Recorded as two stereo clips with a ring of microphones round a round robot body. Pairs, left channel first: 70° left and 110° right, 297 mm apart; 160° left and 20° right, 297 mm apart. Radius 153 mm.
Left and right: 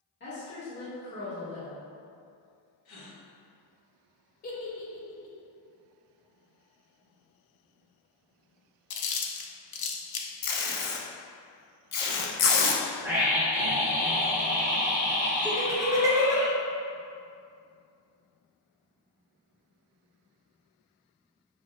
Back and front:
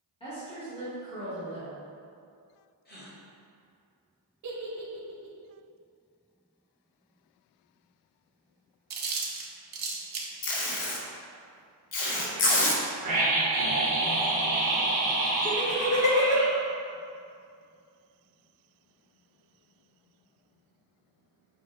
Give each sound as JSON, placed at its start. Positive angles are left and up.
{"t": 0.2, "sound": "a woman speaking", "azimuth_deg": 95, "distance_m": 1.2}
{"t": 2.9, "sound": "a gasp", "azimuth_deg": 95, "distance_m": 1.4}
{"t": 4.4, "sound": "a giggle", "azimuth_deg": 5, "distance_m": 0.8}
{"t": 8.9, "sound": "chewing", "azimuth_deg": 35, "distance_m": 0.6}
{"t": 10.4, "sound": "tape being pulled", "azimuth_deg": 105, "distance_m": 0.6}
{"t": 13.0, "sound": "a scream", "azimuth_deg": -35, "distance_m": 1.4}
{"t": 15.4, "sound": "laughter", "azimuth_deg": 180, "distance_m": 0.9}